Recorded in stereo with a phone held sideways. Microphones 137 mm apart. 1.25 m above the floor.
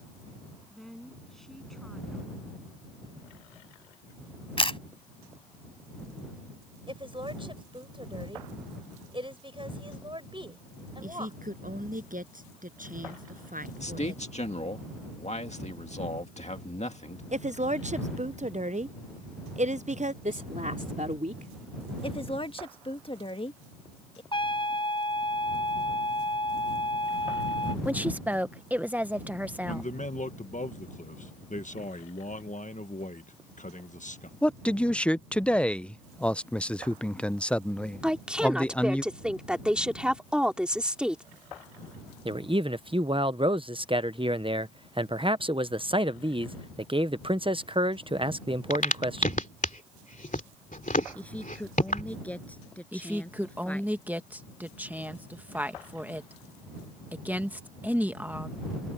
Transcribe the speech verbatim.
Then she triumphed. If his lordship's boots are dirty, it is because he is Lord B. And if walk. he could only get the chance to fight. The States General wisely resolved to have nothing. If his lordship's boots are dirty, it is because this lasts about a week. If his lordship's boots are dirty. When she spoke, it was as if to herself. When the men looked above the cliffs, they saw a long line of white cutting the sky. What did you shoot today? Asked Missus Hoopington suddenly. I cannot bear to think that they should have all this estate. There were even a few wild roses scattered here and there, and perhaps it was the sight of these that gave the princess courage to ask the important question. If he could only get the if he could only get the chance to fight for it against any odds.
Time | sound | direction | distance
0.7 | a woman speaking | 5° left (ahead or behind) | ?
4.6 | a camera shutter | 40° left (ahead or behind) | ?
6.9 | a woman speaking | 40° right (ahead or behind) | ?
11.0 | a woman speaking | 85° right | ?
13.8 | a man speaking | 55° left (ahead or behind) | ?
17.3 | a woman speaking | 60° right (ahead or behind) | ?
20.2 | a woman speaking | 70° right (ahead or behind) | ?
22.0 | a woman speaking | 40° left (ahead or behind) | ?
24.3 | a trumpet | 35° left (ahead or behind) | ?
27.9 | a woman speaking | 10° right (ahead or behind) | ?
29.7 | a man speaking | 65° left (ahead or behind) | ?
34.4 | a man speaking | 10° left (ahead or behind) | ?
38.0 | a woman speaking | 5° right (ahead or behind) | ?
42.2 | a man speaking | 40° right (ahead or behind) | ?
48.7 | a crack | 70° left (ahead or behind) | ?
51.1 | a woman speaking | 10° left (ahead or behind) | ?
52.9 | a woman speaking | 10° right (ahead or behind) | ?